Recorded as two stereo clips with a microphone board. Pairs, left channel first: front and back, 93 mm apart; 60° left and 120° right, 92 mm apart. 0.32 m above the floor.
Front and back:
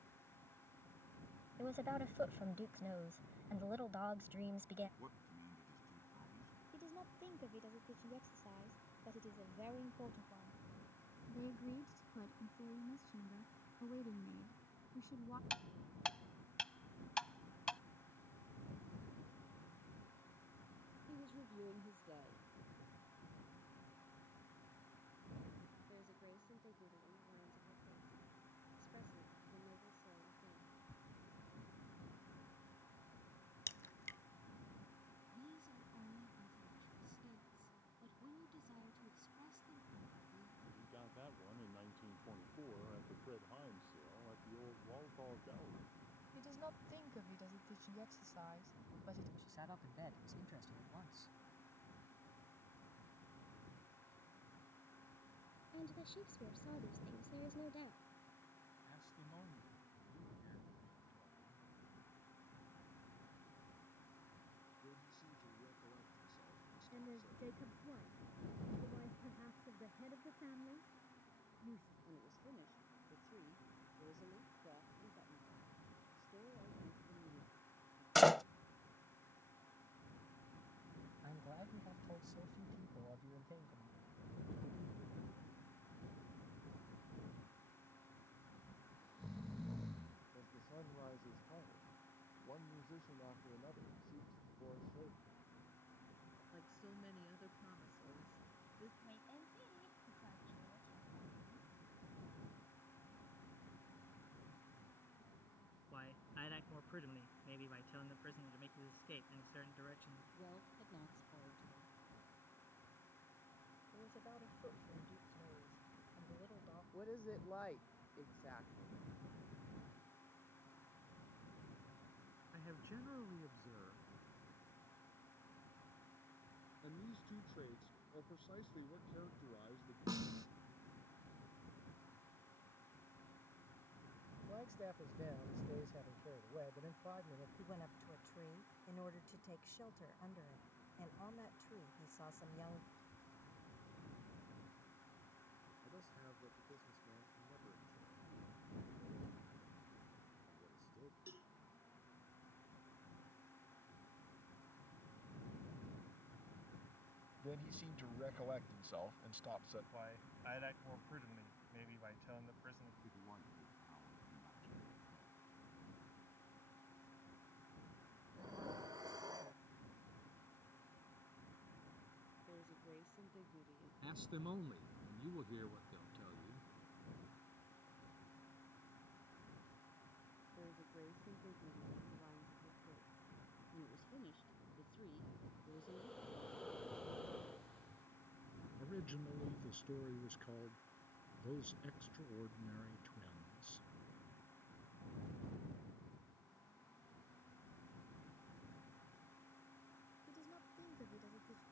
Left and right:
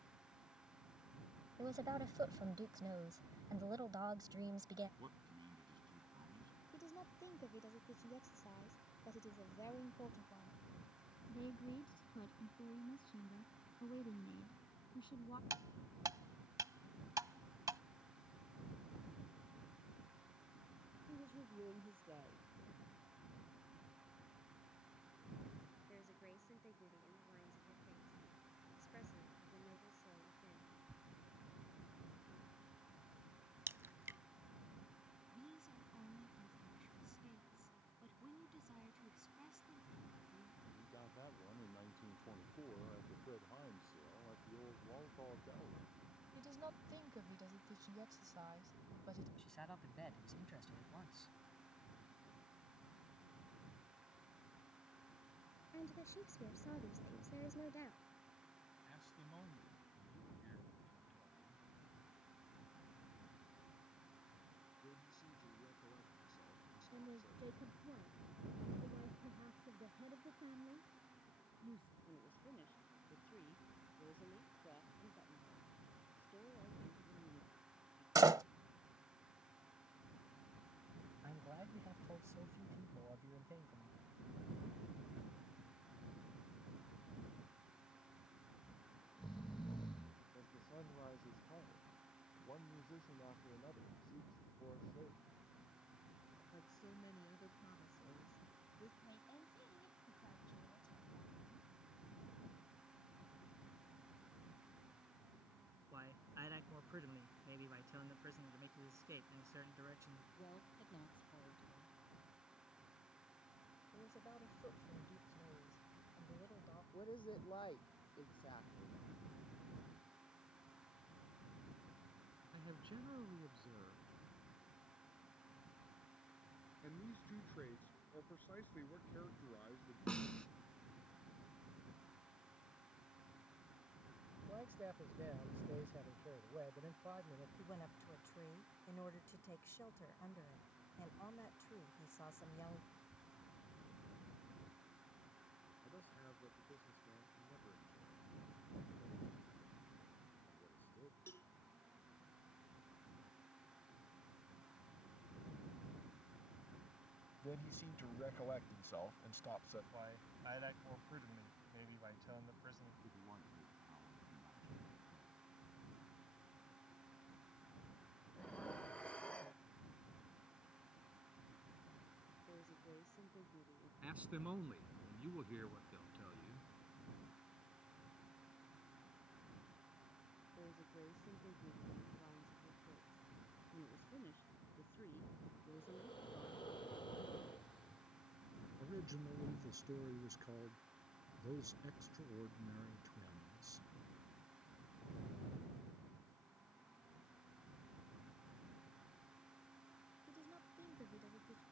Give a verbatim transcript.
It was about a foot from Duke's nose, and the little dog's dreams began. What command does Duke hold? He does not think of it as a teaching exercise, but it is a very important one. They agreed to put Ophelia in his chamber, a waiting maid, who should watch. He was reviewing his day. There is a grace and dignity in the lines of her face, expressive of the noble soul within. These are only intellectual states, but when you desire to express them outwardly... We got that one in nineteen twenty-four at the Fred Hines sale at the old Walthall Gallery. He does not think of it as a teaching exercise, but it... She sat up in bed and was interested at once. And that Shakespeare saw these things, there is no doubt. Ask him only. You hear what he told me. Urgency to recollect himself and stop. And there's Jacob's wife, the wife perhaps of the head of the family. Lucy. When it was finished, the three, Rosalie, Kraft, and Buttonbill, stole out into the moonlight. I'm glad you have told so few people of your entanglement. As the sun rises higher, one musician after another seeks for a shake. Like so many other promises, this may end soon, replied Juliet emphatically. Why, I'd act more prudently, maybe by telling the prisoner to make his escape in a certain direction. Walt had not spoiled her. It was about a foot from Duke's nose, and the little dog... What is it like, exactly? I have generally observed. And these two traits are precisely what characterize the... Flagstaff was down, his face having carried away, but in five minutes... He went up to a tree in order to take shelter under it, and on that tree he saw some young... I thus have what the businessman can never enjoy. Fame, and what is still... Then he seemed to recollect himself and stopped suddenly. Why, I'd act more prudently, maybe by telling the prisoner... If you want more power, do not turn on Coe. There is a grace and dignity in... Ask them only, and you will hear what they'll tell you. There is a grace and dignity in the lines of her face. When it was finished, the three, Rosalie... Originally, the story was called Those Extraordinary Twins. He does not think of it as a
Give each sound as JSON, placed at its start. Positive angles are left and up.
{"t": 1.6, "sound": "a woman speaking", "azimuth_deg": -125}
{"t": 5.0, "sound": "a man speaking", "azimuth_deg": -130}
{"t": 6.7, "sound": "a woman speaking", "azimuth_deg": 115}
{"t": 11.3, "sound": "a woman speaking", "azimuth_deg": 50}
{"t": 15.5, "sound": "cutlery clinking", "azimuth_deg": -80}
{"t": 21.1, "sound": "a woman speaking", "azimuth_deg": 175}
{"t": 25.9, "sound": "a woman speaking", "azimuth_deg": 150}
{"t": 30.9, "sound": "tearing paper", "azimuth_deg": -110}
{"t": 33.7, "sound": "a crack", "azimuth_deg": -60}
{"t": 35.3, "sound": "a woman speaking", "azimuth_deg": 160}
{"t": 40.8, "sound": "a man speaking", "azimuth_deg": 110}
{"t": 46.4, "sound": "a woman speaking", "azimuth_deg": -140}
{"t": 49.4, "sound": "a man speaking", "azimuth_deg": 145}
{"t": 55.7, "sound": "a woman speaking", "azimuth_deg": 5}
{"t": 58.9, "sound": "a man speaking", "azimuth_deg": -25}
{"t": 64.8, "sound": "a man speaking", "azimuth_deg": 30}
{"t": 66.9, "sound": "a woman speaking", "azimuth_deg": -115}
{"t": 72.0, "sound": "a woman speaking", "azimuth_deg": 130}
{"t": 78.2, "sound": "a door slam", "azimuth_deg": -90}
{"t": 81.2, "sound": "a man speaking", "azimuth_deg": -165}
{"t": 88.6, "sound": "snoring", "azimuth_deg": 90}
{"t": 90.3, "sound": "a man speaking", "azimuth_deg": 30}
{"t": 96.5, "sound": "a woman speaking", "azimuth_deg": 100}
{"t": 99.0, "sound": "a woman speaking", "azimuth_deg": 70}
{"t": 105.9, "sound": "a man speaking", "azimuth_deg": -65}
{"t": 110.3, "sound": "a woman speaking", "azimuth_deg": 40}
{"t": 113.9, "sound": "a woman speaking", "azimuth_deg": 45}
{"t": 116.9, "sound": "a woman speaking", "azimuth_deg": 75}
{"t": 122.5, "sound": "a man speaking", "azimuth_deg": -125}
{"t": 126.8, "sound": "a man speaking", "azimuth_deg": -10}
{"t": 130.1, "sound": "a snare drum", "azimuth_deg": 140}
{"t": 134.5, "sound": "a man speaking", "azimuth_deg": -160}
{"t": 137.6, "sound": "a woman speaking", "azimuth_deg": 30}
{"t": 142.9, "sound": "a child speaking", "azimuth_deg": -40}
{"t": 145.8, "sound": "a man speaking", "azimuth_deg": 130}
{"t": 151.3, "sound": "a cowbell", "azimuth_deg": 120}
{"t": 157.4, "sound": "a man speaking", "azimuth_deg": 115}
{"t": 159.9, "sound": "a man speaking", "azimuth_deg": -130}
{"t": 163.0, "sound": "a man speaking", "azimuth_deg": -80}
{"t": 168.4, "sound": "dishes clattering", "azimuth_deg": 135}
{"t": 172.5, "sound": "a woman speaking", "azimuth_deg": 100}
{"t": 174.0, "sound": "a man speaking", "azimuth_deg": 170}
{"t": 180.6, "sound": "a woman speaking", "azimuth_deg": 105}
{"t": 183.7, "sound": "a woman speaking", "azimuth_deg": -5}
{"t": 185.7, "sound": "breathing", "azimuth_deg": 85}
{"t": 188.8, "sound": "a man speaking", "azimuth_deg": -75}
{"t": 200.3, "sound": "a woman speaking", "azimuth_deg": -55}